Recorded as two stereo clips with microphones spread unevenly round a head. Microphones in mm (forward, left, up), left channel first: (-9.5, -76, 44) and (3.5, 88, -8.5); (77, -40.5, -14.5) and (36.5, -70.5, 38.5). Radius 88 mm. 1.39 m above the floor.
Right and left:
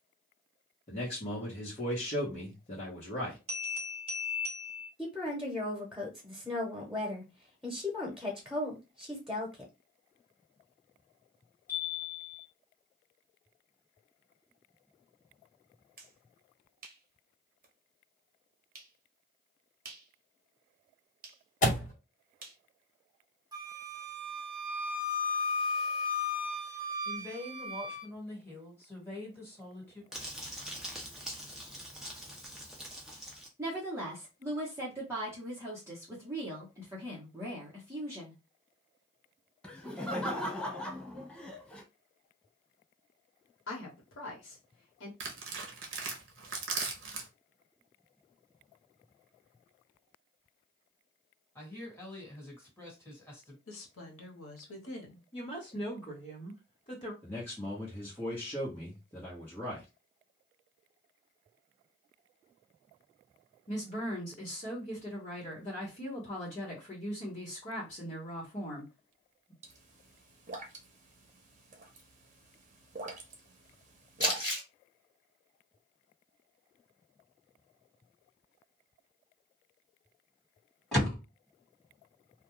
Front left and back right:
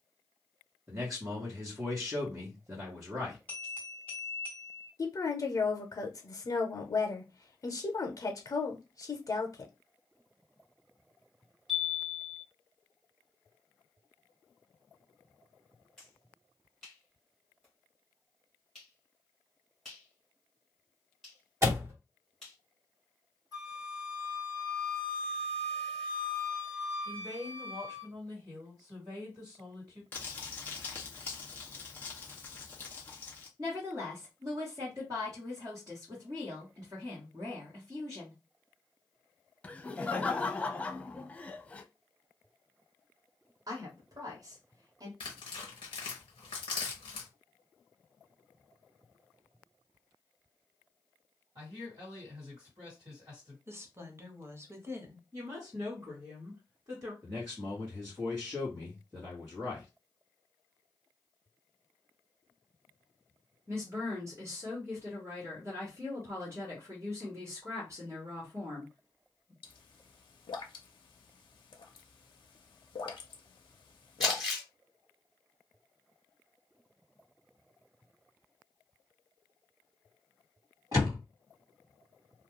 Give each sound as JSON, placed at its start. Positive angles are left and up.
{"t": 0.9, "sound": "a man speaking", "azimuth_deg": -145, "distance_m": 1.0}
{"t": 3.5, "sound": "a bell", "azimuth_deg": 150, "distance_m": 1.4}
{"t": 5.0, "sound": "a woman speaking", "azimuth_deg": -10, "distance_m": 0.6}
{"t": 11.7, "sound": "a chime", "azimuth_deg": -150, "distance_m": 0.6}
{"t": 16.0, "sound": "a finger snap", "azimuth_deg": 110, "distance_m": 0.9}
{"t": 21.6, "sound": "a door slam", "azimuth_deg": -135, "distance_m": 1.2}
{"t": 23.5, "sound": "a flute", "azimuth_deg": 145, "distance_m": 0.8}
{"t": 27.1, "sound": "a woman speaking", "azimuth_deg": -175, "distance_m": 1.5}
{"t": 30.1, "sound": "crumpling", "azimuth_deg": -145, "distance_m": 0.6}
{"t": 33.6, "sound": "a woman speaking", "azimuth_deg": 160, "distance_m": 0.9}
{"t": 39.6, "sound": "laughter", "azimuth_deg": -5, "distance_m": 0.9}
{"t": 43.7, "sound": "a woman speaking", "azimuth_deg": -115, "distance_m": 1.1}
{"t": 45.2, "sound": "tearing paper", "azimuth_deg": 90, "distance_m": 0.7}
{"t": 51.5, "sound": "a man speaking", "azimuth_deg": -170, "distance_m": 1.6}
{"t": 53.7, "sound": "a woman speaking", "azimuth_deg": -100, "distance_m": 0.9}
{"t": 55.3, "sound": "a woman speaking", "azimuth_deg": -155, "distance_m": 1.1}
{"t": 57.2, "sound": "a man speaking", "azimuth_deg": -170, "distance_m": 1.0}
{"t": 63.7, "sound": "a woman speaking", "azimuth_deg": -140, "distance_m": 1.1}
{"t": 69.6, "sound": "a pop", "azimuth_deg": 30, "distance_m": 0.6}
{"t": 74.2, "sound": "crumpling", "azimuth_deg": -130, "distance_m": 1.6}
{"t": 80.9, "sound": "a door slam", "azimuth_deg": 180, "distance_m": 1.6}